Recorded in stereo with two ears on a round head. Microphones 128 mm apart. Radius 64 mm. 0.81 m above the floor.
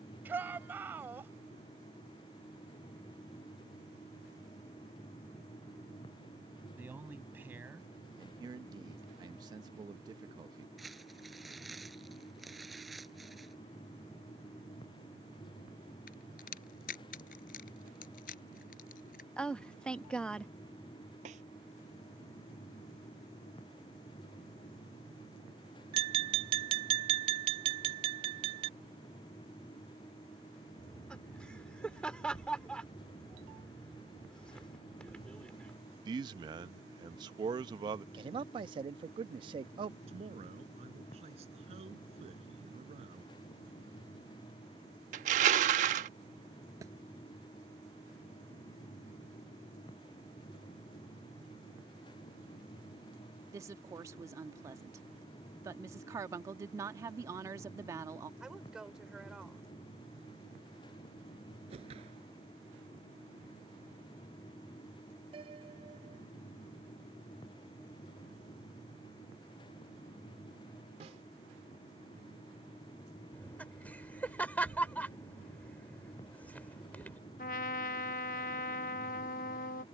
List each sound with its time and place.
0.2 s a shout: 15° right (ahead or behind)
6.8 s a man speaking: 15° right (ahead or behind)
8.2 s a man speaking: 30° right (ahead or behind)
10.8 s crumpling: centre (ahead or behind)
16.1 s a crack: 70° left (ahead or behind)
19.4 s a woman speaking: 5° left (ahead or behind)
21.2 s a snare drum: 55° right (ahead or behind)
25.9 s tapping: 40° right (ahead or behind)
30.8 s laughter: 10° left (ahead or behind)
36.0 s a man speaking: 30° right (ahead or behind)
38.1 s a man speaking: 35° right (ahead or behind)
40.1 s a man speaking: 45° right (ahead or behind)
45.1 s crushing: 55° right (ahead or behind)
46.8 s a thud: 20° right (ahead or behind)
53.5 s a woman speaking: 25° right (ahead or behind)
58.4 s a woman speaking: 5° right (ahead or behind)
61.7 s a whoosh: 45° right (ahead or behind)
65.3 s a piano: 40° right (ahead or behind)
71.0 s a snare drum: 45° right (ahead or behind)
73.3 s laughter: 10° left (ahead or behind)
77.4 s a trumpet: 65° left (ahead or behind)